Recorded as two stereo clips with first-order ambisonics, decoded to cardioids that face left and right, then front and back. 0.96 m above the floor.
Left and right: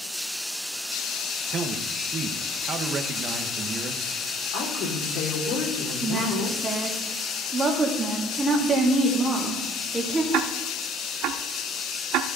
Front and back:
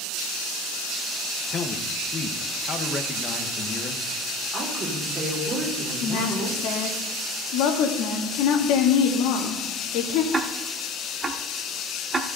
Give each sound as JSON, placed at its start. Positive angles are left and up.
{"t": 1.5, "sound": "a man speaking", "azimuth_deg": -45, "distance_m": 0.9}
{"t": 4.5, "sound": "a woman speaking", "azimuth_deg": 110, "distance_m": 3.0}
{"t": 6.0, "sound": "a woman speaking", "azimuth_deg": -15, "distance_m": 2.0}
{"t": 10.3, "sound": "ticking", "azimuth_deg": -105, "distance_m": 0.8}